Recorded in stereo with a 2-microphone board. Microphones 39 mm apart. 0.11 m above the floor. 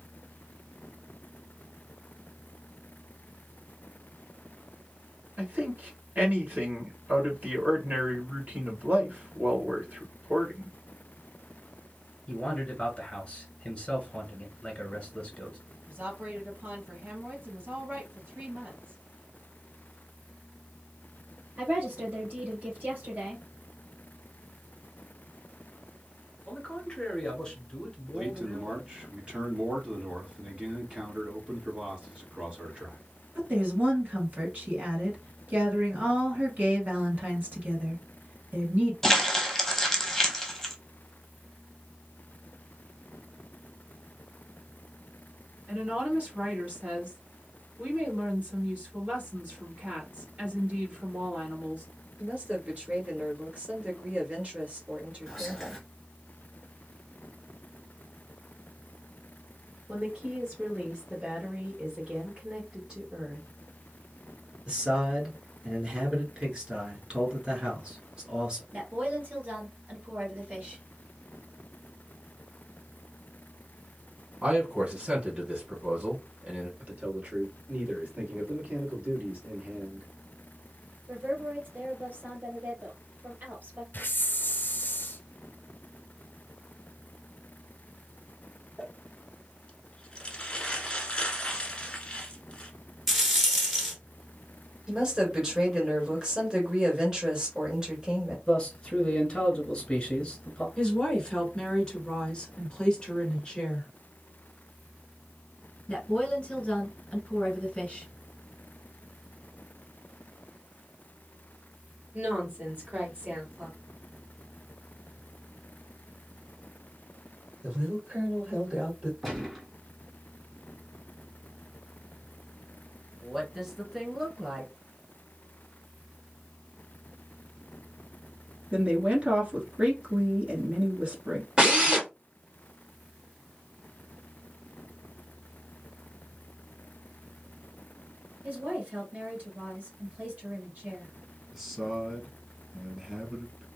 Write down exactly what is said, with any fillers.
I think anything out of the ordinary routine of life well worth reporting. He wandered about the house, himself haunting it like a restless ghost. Was operated upon for hemorrhoids and was all right for three months. I registered their deed of gift yesterday. On the contrary, I must do it more. Late in March, we turned more to the north and again encountered open crevasses across our track. But there's one comfort, she added, gathering all her gay valentines together. There need An anonymous writer says, "We may learn some useful lessons from cats, as indeed from all animals." He must have betrayed in their looks some degree of interest or interference. When the key is released, the battery is again connected to Earth. The sod and inhabited pigsty told that the house was awesome. Now boil until done and pour over the fish. I, of course, assented to this proposal, and in, but to tell the truth, neither is thinking of the mechanical duties in hand. Reverberates there above San Benedetto, from Alps, but... He must have betrayed in their looks some degree of interest or entertainment. Thus, through the intelligible species, the pop His wife helped Mary to rise and placed her in a chair. Let boil until done and pour over the fish. Nonsense, cried Sandflop. The little colonel held out the... What does the thing look like? Then they went off with great glee and many whispering. His wife helped Mary to rise and placed her in a chair. The sod and inhabited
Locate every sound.
5.4 s a man speaking: 45° right (ahead or behind), 2.5 m
12.3 s a man speaking: 20° left (ahead or behind), 1.5 m
15.9 s a woman speaking: 55° right (ahead or behind), 2.5 m
21.6 s a woman speaking: 50° right (ahead or behind), 2.0 m
26.5 s a man speaking: 20° left (ahead or behind), 1.2 m
28.1 s a man speaking: 30° right (ahead or behind), 1.8 m
33.4 s a woman speaking: 45° right (ahead or behind), 2.5 m
39.0 s crumpling: 5° left (ahead or behind), 0.9 m
45.7 s a woman speaking: 40° right (ahead or behind), 2.5 m
52.2 s a woman speaking: 35° right (ahead or behind), 2 m
55.3 s whispering: 5° right (ahead or behind), 1.8 m
59.9 s a woman speaking: 20° right (ahead or behind), 2.0 m
64.7 s a man speaking: 25° right (ahead or behind), 1.7 m
68.7 s a woman speaking: 40° right (ahead or behind), 2 m
74.4 s a man speaking: 25° right (ahead or behind), 2.5 m
76.8 s a man speaking: 35° right (ahead or behind), 2 m
81.1 s a woman speaking: 50° right (ahead or behind), 2 m
83.9 s a hiss: 55° left (ahead or behind), 0.9 m
88.8 s crumpling: 25° left (ahead or behind), 1.0 m
93.1 s a rattle: 5° right (ahead or behind), 1.1 m
94.9 s a woman speaking: 15° right (ahead or behind), 1.8 m
98.5 s a man speaking: 15° left (ahead or behind), 1.1 m
100.8 s a woman speaking: 20° left (ahead or behind), 1.1 m
105.9 s a woman speaking: 30° left (ahead or behind), 1.6 m
112.1 s a woman speaking: 40° right (ahead or behind), 2.5 m
117.6 s a woman speaking: 35° right (ahead or behind), 2.5 m
119.2 s a gunshot: centre (ahead or behind), 1.8 m
123.2 s a woman speaking: 10° right (ahead or behind), 1.8 m
128.7 s a woman speaking: 30° right (ahead or behind), 1.5 m
131.6 s a drill: 25° right (ahead or behind), 2 m
138.4 s a woman speaking: 40° right (ahead or behind), 2 m
141.5 s a man speaking: 15° right (ahead or behind), 1.8 m